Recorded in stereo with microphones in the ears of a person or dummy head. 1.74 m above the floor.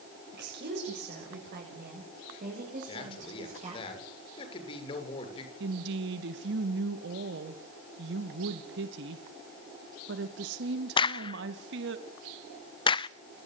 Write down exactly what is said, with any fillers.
Excuse me, sir, replied the man, bending his head to Naturally, his after cap. that, there could be no more dig- Indeed, if you knew all, you would pity. But at the same time, I fear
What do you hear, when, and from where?
0.3 s a woman speaking: 55° right (ahead or behind), 7.5 m; by 3.9 s 30° right (ahead or behind), 7.5 m
2.9 s a man speaking: 30° left (ahead or behind), 7.5 m
5.6 s a woman speaking: 75° right (ahead or behind), 2.5 m
11.0 s a crack: 35° left (ahead or behind), 0.7 m